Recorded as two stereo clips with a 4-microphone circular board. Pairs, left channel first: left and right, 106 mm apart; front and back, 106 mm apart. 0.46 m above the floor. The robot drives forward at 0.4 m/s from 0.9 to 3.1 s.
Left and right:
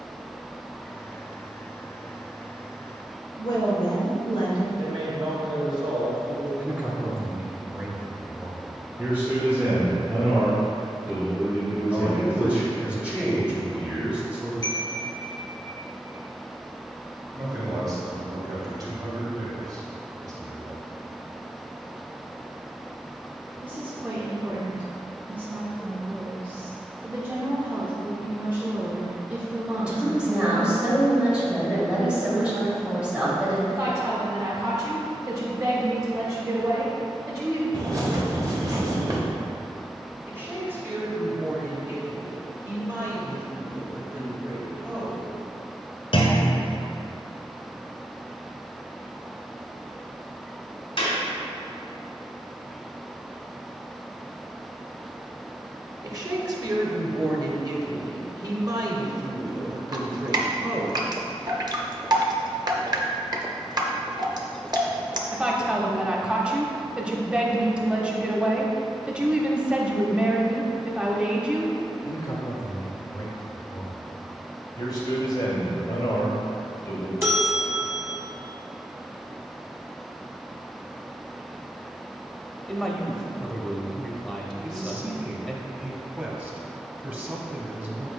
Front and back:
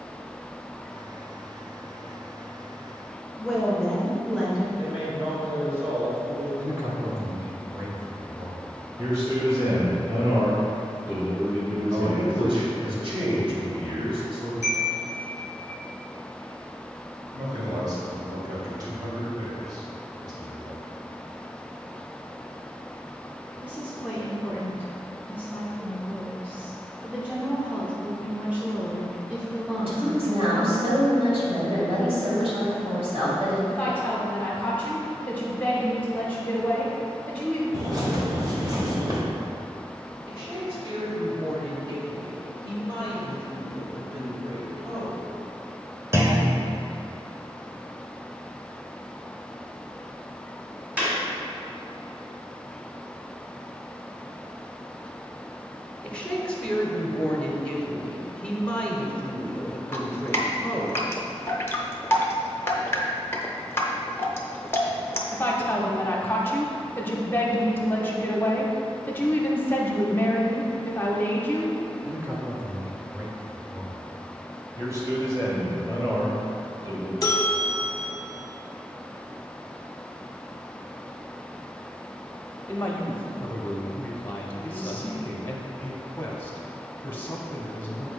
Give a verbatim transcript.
Well, then, let It may help to solve a couple of breakthrough problems. Here Susan, unarmed, deliberately moves Our in. English has changed with the years, so nothing lasts long after two hundred days. This is quite important, aside from the rules, for the general health of the commercial world if the launch Tom is now so much better and running so much better for himself that it... If I tell them that I caught you, that you begged me to let you get away, that you knew... If Shakespeare were born in England, he might have been a great poet. If Shakespeare had been born in Italy, he might have been a great poet. If I tell them that I caught you, that you begged me to let you get away, that you even said you would marry me if I would aid you? Here stood his enemy, unarmed, deliberately. In my youth, Brother William inclined to be seeking and a quest for something that is more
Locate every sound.
3.4 s a woman speaking: 100° left, 2.0 m
4.8 s a man speaking: 115° right, 2 m
6.6 s a man speaking: 150° right, 1.1 m
9.0 s a man speaking: 155° right, 1.5 m
11.9 s a man speaking: 165° right, 2 m
14.6 s a chime: 125° left, 1.5 m
17.3 s a man speaking: 135° right, 1.9 m
23.6 s a woman speaking: 130° right, 1.2 m
29.8 s a woman speaking: 170° right, 2 m
33.7 s a woman speaking: 60° right, 1.0 m
37.7 s a bird: 135° right, 1.3 m
40.3 s a woman speaking: 155° right, 2 m
46.1 s a clunk: 115° left, 1.0 m
51.0 s a clap: 110° left, 1.6 m
56.0 s a woman speaking: 70° right, 1.0 m
59.9 s dripping: 60° right, 0.7 m
65.3 s a woman speaking: 30° right, 0.8 m
72.0 s a man speaking: 120° left, 0.9 m
74.8 s a man speaking: 130° left, 1.8 m
77.2 s a bell: 35° right, 0.8 m
82.7 s a man speaking: 10° right, 0.7 m
84.6 s a man speaking: 45° right, 0.9 m